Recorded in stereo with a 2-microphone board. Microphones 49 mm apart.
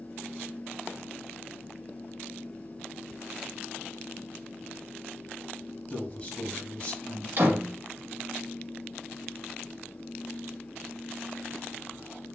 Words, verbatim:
Tell the stories.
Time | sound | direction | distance
5.9 | a man speaking | 20° left (ahead or behind) | 1.0 m
7.4 | a door slam | 45° right (ahead or behind) | 1.3 m